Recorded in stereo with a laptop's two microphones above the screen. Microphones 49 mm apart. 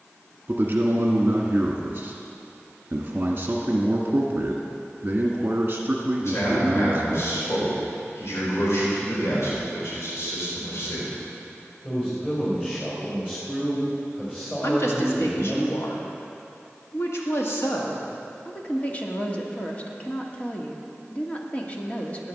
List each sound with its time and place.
0.5 s a man speaking: 40° right (ahead or behind), 1.7 m
6.2 s a man speaking: 70° left (ahead or behind), 4 m
11.8 s a man speaking: 25° left (ahead or behind), 3 m
14.6 s a woman speaking: 60° left (ahead or behind), 1.7 m
18.4 s a woman speaking: 25° left (ahead or behind), 1.8 m